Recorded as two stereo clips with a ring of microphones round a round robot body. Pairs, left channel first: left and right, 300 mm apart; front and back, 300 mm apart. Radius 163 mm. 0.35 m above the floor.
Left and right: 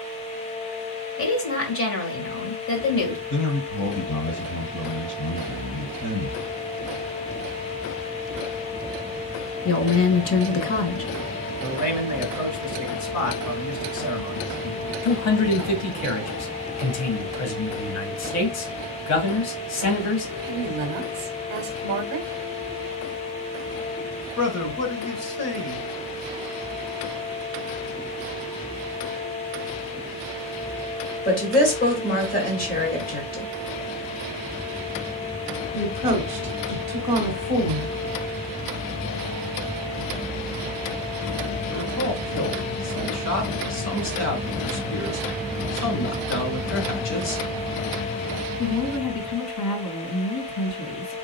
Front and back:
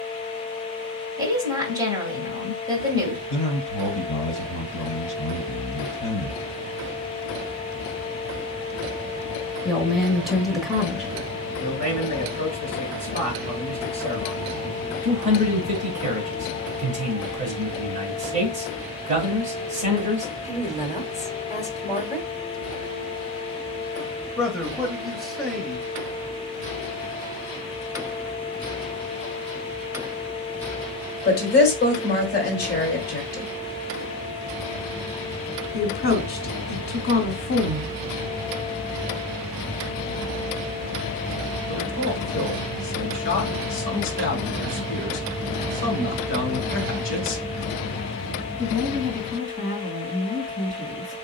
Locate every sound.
1.2 s a woman speaking: 105° left, 2.0 m
3.3 s a man speaking: 35° left, 3 m
9.7 s a woman speaking: 90° left, 1.2 m
11.6 s a man speaking: 115° left, 3 m
15.0 s a man speaking: 115° left, 1.8 m
20.4 s a woman speaking: 55° right, 1.0 m
24.4 s a man speaking: 90° left, 1.3 m
31.2 s a woman speaking: 45° left, 1.8 m
35.7 s a woman speaking: 15° right, 1.4 m
41.7 s a man speaking: 45° left, 1.4 m
48.6 s a woman speaking: 90° left, 3.5 m